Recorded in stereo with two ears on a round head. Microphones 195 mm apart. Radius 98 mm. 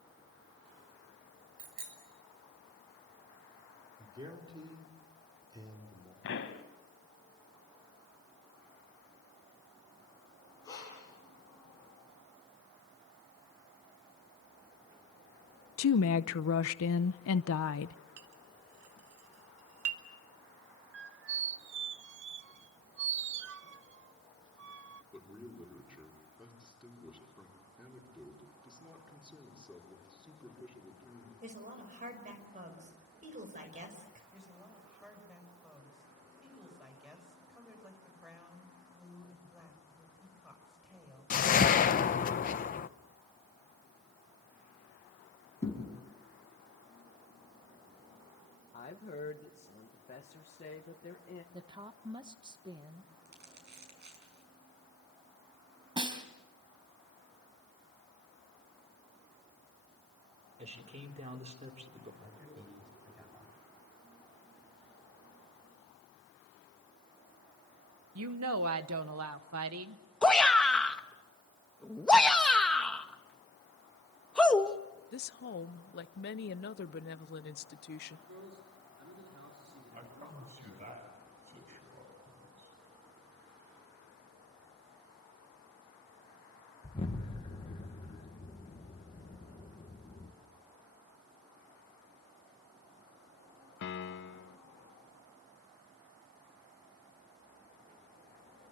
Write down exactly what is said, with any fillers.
Guarantee and more. Two magter rushed in and died. But real literature, undistinguished from anecdote, does not concern itself with superficial opinion. There's a lot of hardback bugs. Beetles, I guess. There's a lot of hardback bugs. Beetles, I guess, colored like the brown, blue, and black of a peacock's tail. I've heard that some professors say that they're in. The top must spin. As she came down the steps to go back to the You know I don't allow fighting. Hoo-yah! Woo-yah! Hoo! This home, like many another benevolent institution, I promise you that, said Sherlock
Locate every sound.
1.6 s a bicycle bell: 45° right (ahead or behind), 5.5 m
4.0 s a man speaking: 20° right (ahead or behind), 4 m
6.2 s a pop: 60° left (ahead or behind), 2.5 m
10.6 s breathing: 20° left (ahead or behind), 7 m
15.8 s a woman speaking: 70° left (ahead or behind), 0.7 m
18.2 s a clink: 80° right, 1.9 m
20.9 s a squeak: 55° right (ahead or behind), 0.7 m
25.1 s a man speaking: 5° right (ahead or behind), 4 m
31.4 s a woman speaking: 35° right (ahead or behind), 5.5 m
34.3 s a woman speaking: 10° right (ahead or behind), 7.5 m
41.3 s a whoosh: 40° left (ahead or behind), 0.9 m
45.6 s a thud: 15° left (ahead or behind), 5.5 m
48.7 s a woman speaking: 30° left (ahead or behind), 1.3 m
51.5 s a woman speaking: 20° right (ahead or behind), 1.2 m
53.2 s crumpling: 45° right (ahead or behind), 6 m
56.0 s a snare drum: 20° right (ahead or behind), 2.5 m
60.6 s a man speaking: 30° right (ahead or behind), 3.5 m
62.2 s a man speaking: 10° right (ahead or behind), 8 m
68.2 s a woman speaking: 75° right (ahead or behind), 1.3 m
70.2 s a shout: 5° left (ahead or behind), 1.3 m
75.1 s a woman speaking: 45° left (ahead or behind), 0.8 m
78.3 s a man speaking: 90° right, 4 m
79.9 s a man speaking: 30° right (ahead or behind), 8 m
86.8 s an explosion: 25° left (ahead or behind), 1.7 m
93.8 s a piano: 50° left (ahead or behind), 0.7 m